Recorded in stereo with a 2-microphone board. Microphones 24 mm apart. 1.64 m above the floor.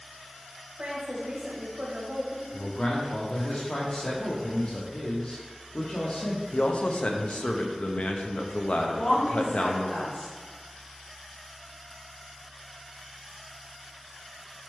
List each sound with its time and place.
0.8 s a woman speaking: 75° right (ahead or behind), 1.4 m
2.5 s a man speaking: 75° left (ahead or behind), 1.0 m
6.5 s a man speaking: 60° left (ahead or behind), 0.7 m
8.9 s a woman speaking: 45° left (ahead or behind), 2.5 m